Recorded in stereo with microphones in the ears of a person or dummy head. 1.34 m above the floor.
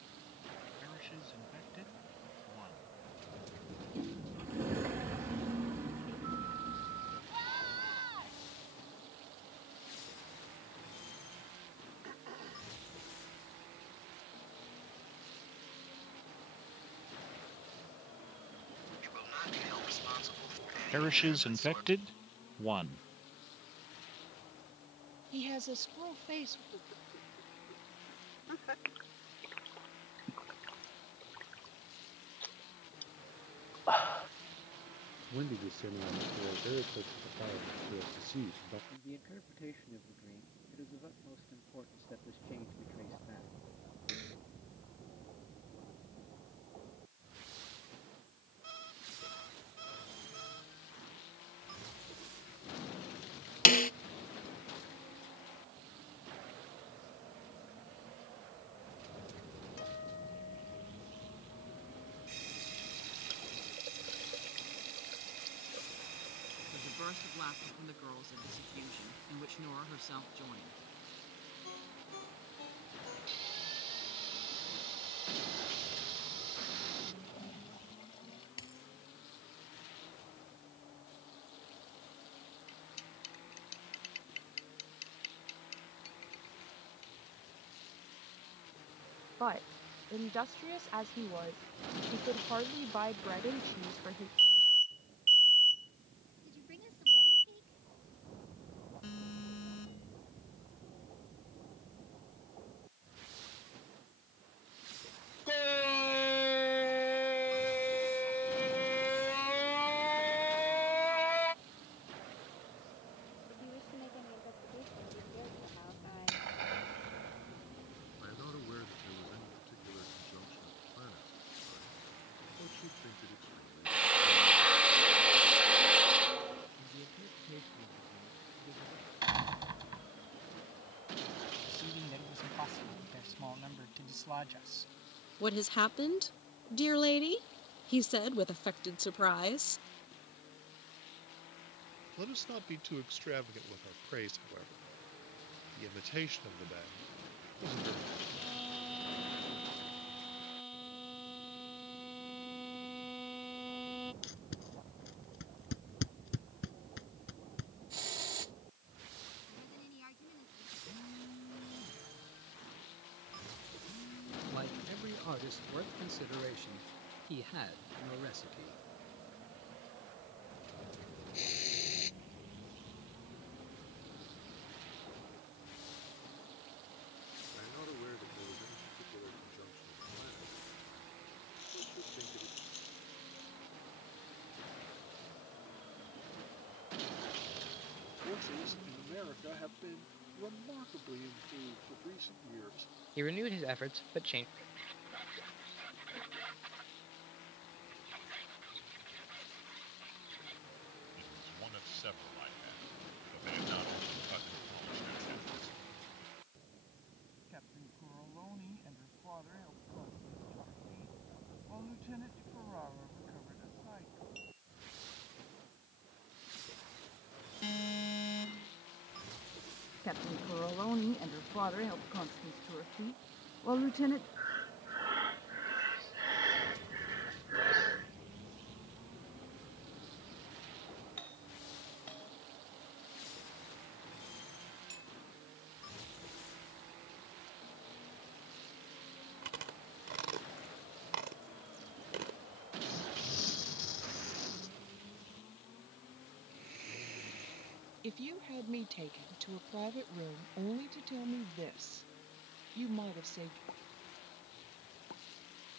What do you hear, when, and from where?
0.8 s a man speaking: 5° right (ahead or behind)
3.7 s a sliding door: 15° right (ahead or behind)
7.3 s a scream: 25° right (ahead or behind)
12.0 s throat clearing: 40° right (ahead or behind)
19.0 s a man speaking: 80° right
20.9 s a man speaking: centre (ahead or behind)
25.3 s a woman speaking: 40° right (ahead or behind)
26.7 s laughter: 70° left (ahead or behind)
28.9 s a gasp: 5° left (ahead or behind)
35.3 s a man speaking: 40° right (ahead or behind)
38.9 s a man speaking: 15° left (ahead or behind)
44.1 s a snare drum: 60° right (ahead or behind)
48.6 s an alarm clock: 80° right
53.6 s a snare drum: 40° left (ahead or behind)
59.8 s a guitar: 60° left (ahead or behind)
62.3 s a running tap: 55° right (ahead or behind)
66.7 s a woman speaking: 70° right (ahead or behind)
71.6 s a ringtone: 60° left (ahead or behind)
73.3 s sawing: 35° right (ahead or behind)
77.2 s a toilet flushing: 30° left (ahead or behind)
78.6 s a dropped coin: 25° left (ahead or behind)
82.7 s cutlery clinking: 85° left
89.4 s a woman speaking: 20° right (ahead or behind)
94.4 s an alarm: 80° right
96.4 s a woman speaking: 65° right (ahead or behind)
99.0 s an alarm: 90° left
105.5 s a shout: 10° left (ahead or behind)
113.5 s a woman speaking: 30° left (ahead or behind)
116.3 s a gunshot: 75° right (ahead or behind)
118.2 s a man speaking: 85° left
123.8 s a drill: 5° right (ahead or behind)
126.8 s a man speaking: 40° right (ahead or behind)
129.2 s a door slam: 25° right (ahead or behind)
131.7 s a man speaking: 20° right (ahead or behind)
135.4 s a woman speaking: 25° left (ahead or behind)
142.2 s a man speaking: 55° right (ahead or behind)
148.3 s a violin: 5° right (ahead or behind)
154.2 s tape being pulled: 60° left (ahead or behind)
157.9 s a hiss: 25° right (ahead or behind)
159.5 s a woman speaking: 80° left
160.8 s a phone buzzing: 70° left (ahead or behind)
164.5 s a man speaking: 80° right
171.3 s a hiss: 40° left (ahead or behind)
177.6 s a man speaking: 65° left (ahead or behind)
181.6 s a rattle: 35° left (ahead or behind)
188.1 s a man speaking: 20° right (ahead or behind)
193.2 s a man speaking: 5° right (ahead or behind)
194.6 s a squeak: 5° right (ahead or behind)
201.2 s a man speaking: 70° right (ahead or behind)
207.5 s a woman speaking: 10° right (ahead or behind)
214.4 s a clink: 5° right (ahead or behind)
217.6 s an alarm: 45° left (ahead or behind)
220.0 s a woman speaking: 15° left (ahead or behind)
224.4 s breathing: 25° right (ahead or behind)
231.2 s a doorbell: 10° left (ahead or behind)
234.9 s a clink: 30° right (ahead or behind)
239.4 s chewing: 55° right (ahead or behind)
242.8 s tearing paper: 75° left (ahead or behind)
246.5 s snoring: 50° right (ahead or behind)
248.0 s a woman speaking: 35° right (ahead or behind)
253.7 s a pop: 60° left (ahead or behind)